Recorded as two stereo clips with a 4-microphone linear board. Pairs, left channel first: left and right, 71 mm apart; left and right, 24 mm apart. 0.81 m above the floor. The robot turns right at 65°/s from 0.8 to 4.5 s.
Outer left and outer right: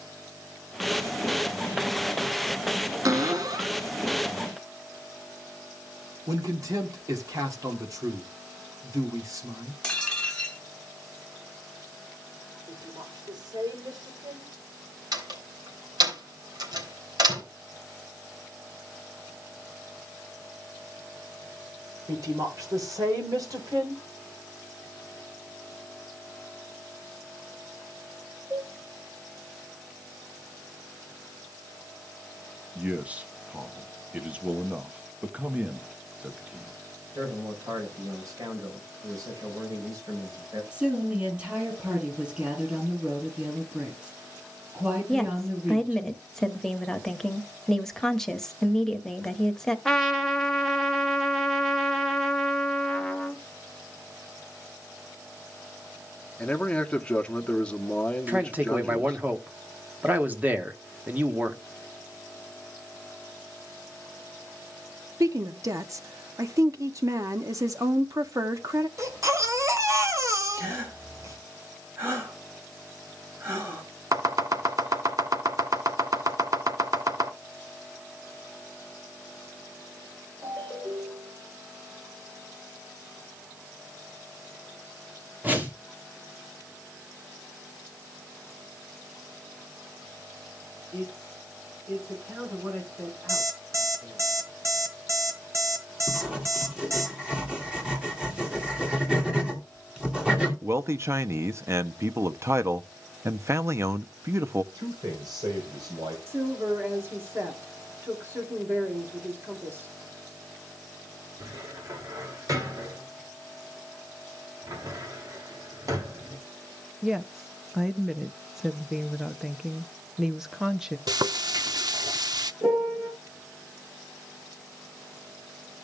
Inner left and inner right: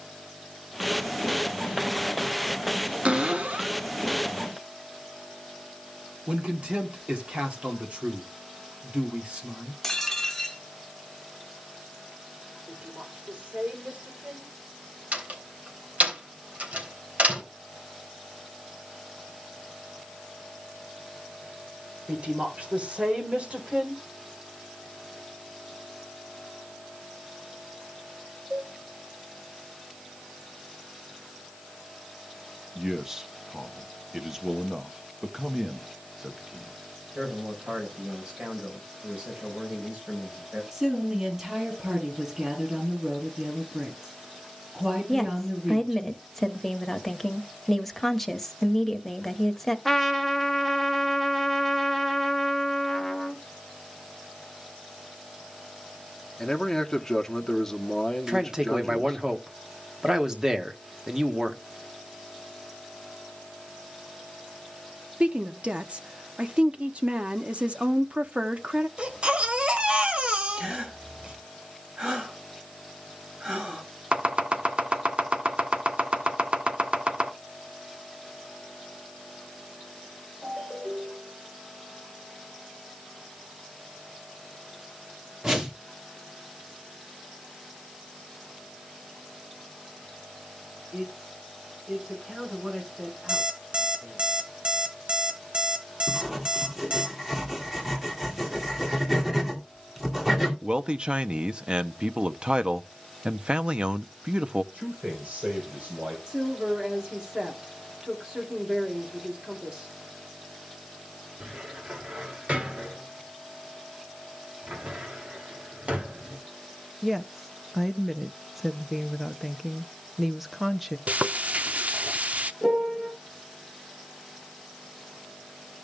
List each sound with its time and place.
3.0 s a cupboard door: 120° right, 1.7 m; by 3.8 s 75° right, 1.7 m
6.3 s a man speaking: 55° right (ahead or behind), 2.5 m
9.8 s dishes clattering: 10° left (ahead or behind), 1.4 m
12.7 s a woman speaking: 75° right (ahead or behind), 3.5 m
15.1 s a door slam: 80° right, 3.5 m
22.1 s a woman speaking: 55° right (ahead or behind), 3.5 m
28.5 s a cowbell: 25° right (ahead or behind), 6.5 m
32.8 s a man speaking: 20° right (ahead or behind), 0.9 m
37.1 s a man speaking: 60° right (ahead or behind), 5 m
40.7 s a woman speaking: 20° right (ahead or behind), 8 m
45.1 s a woman speaking: 5° left (ahead or behind), 1.2 m
49.9 s a trumpet: 5° left (ahead or behind), 1.4 m
56.4 s a man speaking: 15° left (ahead or behind), 1.2 m
58.3 s a man speaking: 25° right (ahead or behind), 1.4 m
65.2 s a woman speaking: 55° right (ahead or behind), 1.2 m
69.0 s a baby crying: 50° right (ahead or behind), 1.7 m
70.5 s a gasp: 40° right (ahead or behind), 4.5 m
74.1 s chopping: 60° right (ahead or behind), 2.5 m
80.4 s a ringtone: 30° right (ahead or behind), 8 m
85.4 s a whoosh: 25° right (ahead or behind), 1.9 m
90.9 s a man speaking: 35° right (ahead or behind), 8.5 m
93.3 s an alarm clock: 45° right (ahead or behind), 1.9 m
96.1 s writing: 15° right (ahead or behind), 2.5 m
100.6 s a man speaking: 40° right (ahead or behind), 0.6 m
104.7 s a man speaking: 60° right (ahead or behind), 4 m
106.3 s a woman speaking: 35° right (ahead or behind), 2.5 m
111.4 s a cupboard door: 60° right (ahead or behind), 2 m
117.0 s a woman speaking: 10° right (ahead or behind), 0.6 m
121.1 s frying: 70° right (ahead or behind), 0.6 m
122.6 s a piano: 45° right (ahead or behind), 7 m